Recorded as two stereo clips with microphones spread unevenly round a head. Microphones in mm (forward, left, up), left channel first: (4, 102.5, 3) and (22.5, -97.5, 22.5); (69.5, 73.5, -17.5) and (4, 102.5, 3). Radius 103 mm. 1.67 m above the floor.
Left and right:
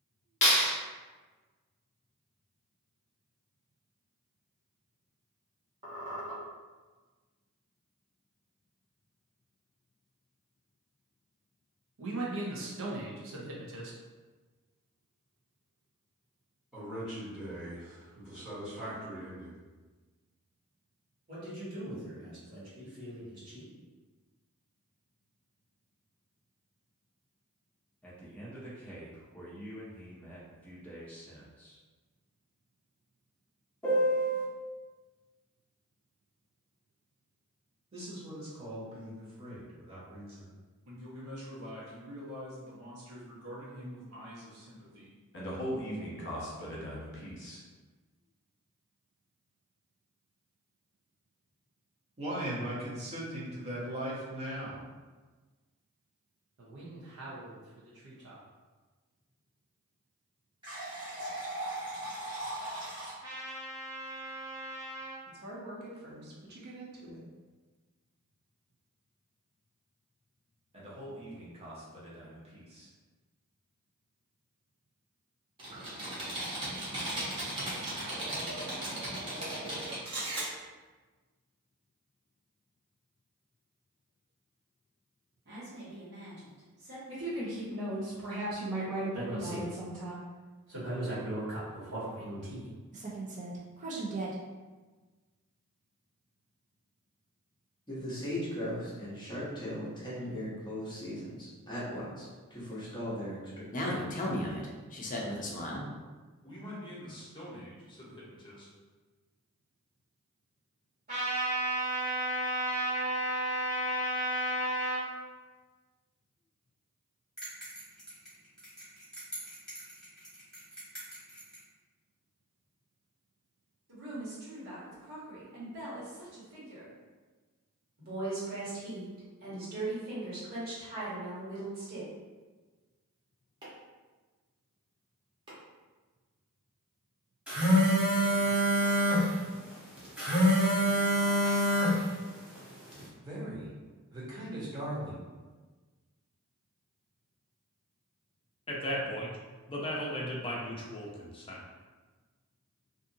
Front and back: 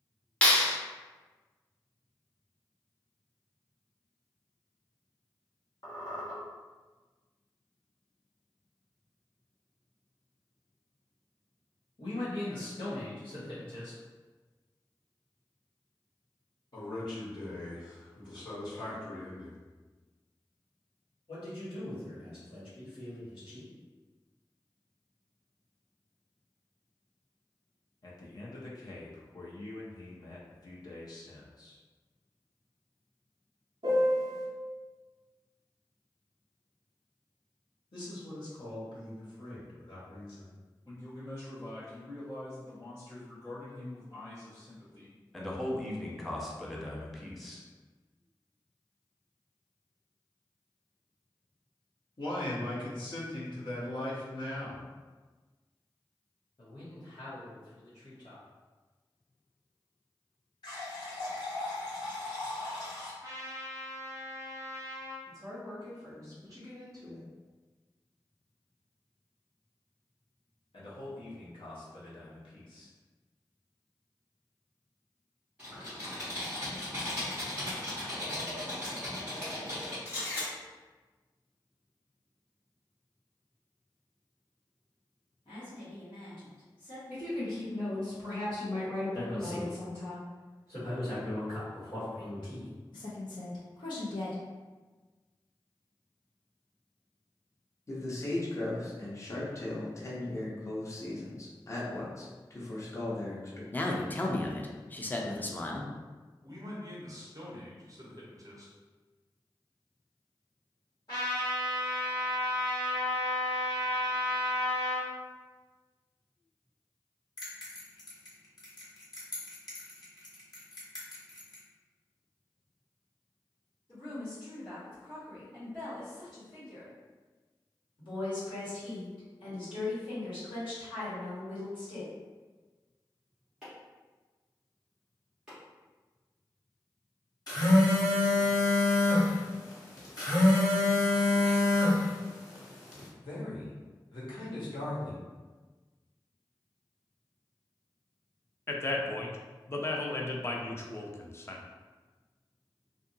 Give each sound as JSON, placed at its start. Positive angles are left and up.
{"t": 0.4, "sound": "a clap", "azimuth_deg": 70, "distance_m": 0.7}
{"t": 5.8, "sound": "a squeak", "azimuth_deg": -35, "distance_m": 1.0}
{"t": 12.0, "sound": "a man speaking", "azimuth_deg": -70, "distance_m": 0.7}
{"t": 16.7, "sound": "a man speaking", "azimuth_deg": -5, "distance_m": 1.0}
{"t": 21.3, "sound": "a man speaking", "azimuth_deg": -35, "distance_m": 1.4}
{"t": 28.0, "sound": "a man speaking", "azimuth_deg": 10, "distance_m": 0.5}
{"t": 33.8, "sound": "a piano", "azimuth_deg": 180, "distance_m": 0.6}
{"t": 37.9, "sound": "a man speaking", "azimuth_deg": -20, "distance_m": 1.2}
{"t": 40.9, "sound": "a man speaking", "azimuth_deg": -95, "distance_m": 1.0}
{"t": 45.3, "sound": "a man speaking", "azimuth_deg": 65, "distance_m": 0.9}
{"t": 52.2, "sound": "a man speaking", "azimuth_deg": -25, "distance_m": 0.9}
{"t": 56.6, "sound": "a man speaking", "azimuth_deg": -65, "distance_m": 0.6}
{"t": 60.6, "sound": "a running tap", "azimuth_deg": -25, "distance_m": 1.3}
{"t": 63.2, "sound": "a trumpet", "azimuth_deg": -155, "distance_m": 0.6}
{"t": 65.3, "sound": "a woman speaking", "azimuth_deg": -130, "distance_m": 0.7}
{"t": 70.7, "sound": "a man speaking", "azimuth_deg": -25, "distance_m": 1.0}
{"t": 75.6, "sound": "typing on a keyboard", "azimuth_deg": -145, "distance_m": 0.8}
{"t": 80.0, "sound": "a camera shutter", "azimuth_deg": -75, "distance_m": 1.1}
{"t": 85.5, "sound": "a woman speaking", "azimuth_deg": -50, "distance_m": 1.3}
{"t": 87.1, "sound": "a woman speaking", "azimuth_deg": -95, "distance_m": 1.0}
{"t": 89.1, "sound": "a man speaking", "azimuth_deg": -75, "distance_m": 1.4}
{"t": 92.9, "sound": "a woman speaking", "azimuth_deg": -45, "distance_m": 0.6}
{"t": 97.9, "sound": "a man speaking", "azimuth_deg": 25, "distance_m": 0.7}
{"t": 103.7, "sound": "a man speaking", "azimuth_deg": 45, "distance_m": 0.5}
{"t": 106.4, "sound": "a man speaking", "azimuth_deg": 165, "distance_m": 0.7}
{"t": 111.1, "sound": "a trumpet", "azimuth_deg": -65, "distance_m": 1.9}
{"t": 117.4, "sound": "a bell", "azimuth_deg": 5, "distance_m": 1.2}
{"t": 123.9, "sound": "a woman speaking", "azimuth_deg": -85, "distance_m": 1.3}
{"t": 128.0, "sound": "a woman speaking", "azimuth_deg": -40, "distance_m": 1.6}
{"t": 133.6, "sound": "chopping", "azimuth_deg": -140, "distance_m": 0.9}
{"t": 137.5, "sound": "a phone buzzing", "azimuth_deg": 0, "distance_m": 1.2}
{"t": 143.2, "sound": "a man speaking", "azimuth_deg": -15, "distance_m": 1.0}
{"t": 148.7, "sound": "a man speaking", "azimuth_deg": 30, "distance_m": 0.6}